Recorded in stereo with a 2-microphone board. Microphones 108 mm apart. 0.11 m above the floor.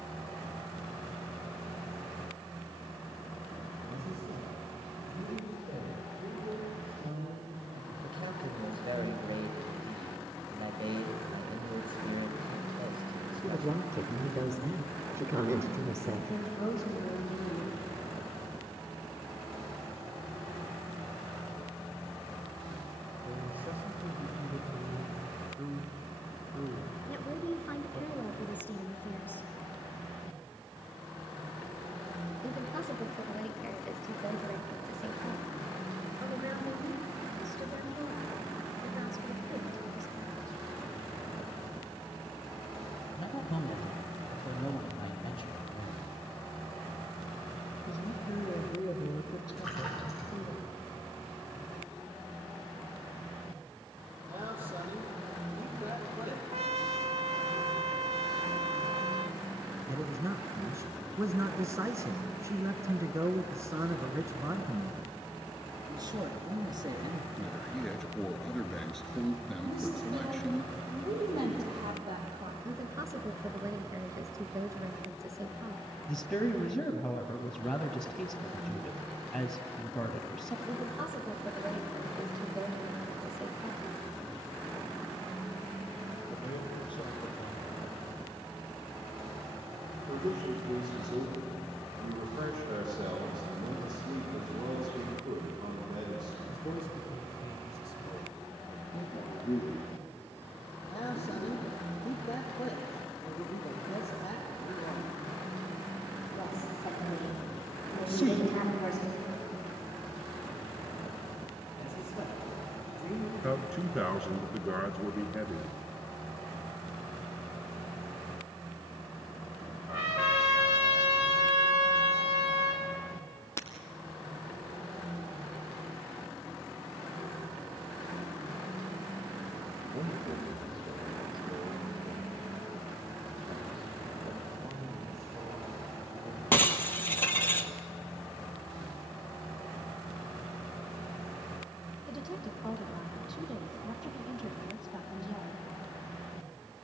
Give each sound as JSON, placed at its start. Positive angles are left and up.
{"t": 3.9, "sound": "a man speaking", "side_deg": -70, "distance_m": 6.0}
{"t": 8.0, "sound": "a man speaking", "side_deg": -50, "distance_m": 2.5}
{"t": 13.4, "sound": "a woman speaking", "side_deg": -20, "distance_m": 1.7}
{"t": 16.3, "sound": "a woman speaking", "side_deg": 40, "distance_m": 4.5}
{"t": 23.2, "sound": "a man speaking", "side_deg": -15, "distance_m": 3.5}
{"t": 27.1, "sound": "a woman speaking", "side_deg": 15, "distance_m": 1.3}
{"t": 32.4, "sound": "a woman speaking", "side_deg": 5, "distance_m": 2.5}
{"t": 36.2, "sound": "a woman speaking", "side_deg": -35, "distance_m": 2.0}
{"t": 43.2, "sound": "a man speaking", "side_deg": 50, "distance_m": 2.5}
{"t": 47.9, "sound": "a woman speaking", "side_deg": 40, "distance_m": 2.0}
{"t": 49.6, "sound": "a splash", "side_deg": 0, "distance_m": 9.0}
{"t": 54.3, "sound": "a man speaking", "side_deg": -20, "distance_m": 4.5}
{"t": 56.5, "sound": "a trumpet", "side_deg": -80, "distance_m": 1.4}
{"t": 59.9, "sound": "a man speaking", "side_deg": -30, "distance_m": 1.2}
{"t": 65.9, "sound": "a man speaking", "side_deg": -40, "distance_m": 1.9}
{"t": 67.4, "sound": "a man speaking", "side_deg": 5, "distance_m": 1.4}
{"t": 69.6, "sound": "a woman speaking", "side_deg": -40, "distance_m": 5.5}
{"t": 72.7, "sound": "a woman speaking", "side_deg": -30, "distance_m": 1.4}
{"t": 76.1, "sound": "a woman speaking", "side_deg": 10, "distance_m": 2.0}
{"t": 80.7, "sound": "a woman speaking", "side_deg": -5, "distance_m": 4.0}
{"t": 86.3, "sound": "a man speaking", "side_deg": 50, "distance_m": 3.0}
{"t": 90.0, "sound": "a man speaking", "side_deg": -40, "distance_m": 6.0}
{"t": 96.5, "sound": "a man speaking", "side_deg": 35, "distance_m": 4.5}
{"t": 98.9, "sound": "a man speaking", "side_deg": 40, "distance_m": 2.0}
{"t": 100.9, "sound": "a man speaking", "side_deg": 55, "distance_m": 3.5}
{"t": 106.3, "sound": "a woman speaking", "side_deg": 35, "distance_m": 9.5}
{"t": 108.1, "sound": "a man speaking", "side_deg": 55, "distance_m": 3.5}
{"t": 111.8, "sound": "a man speaking", "side_deg": 20, "distance_m": 9.0}
{"t": 113.4, "sound": "a man speaking", "side_deg": -5, "distance_m": 1.2}
{"t": 119.9, "sound": "a trumpet", "side_deg": -20, "distance_m": 5.5}
{"t": 123.6, "sound": "breaking glass", "side_deg": 25, "distance_m": 1.3}
{"t": 129.9, "sound": "a man speaking", "side_deg": -45, "distance_m": 2.5}
{"t": 134.6, "sound": "a man speaking", "side_deg": -25, "distance_m": 7.5}
{"t": 136.5, "sound": "breaking glass", "side_deg": 20, "distance_m": 0.9}
{"t": 142.1, "sound": "a woman speaking", "side_deg": -5, "distance_m": 3.5}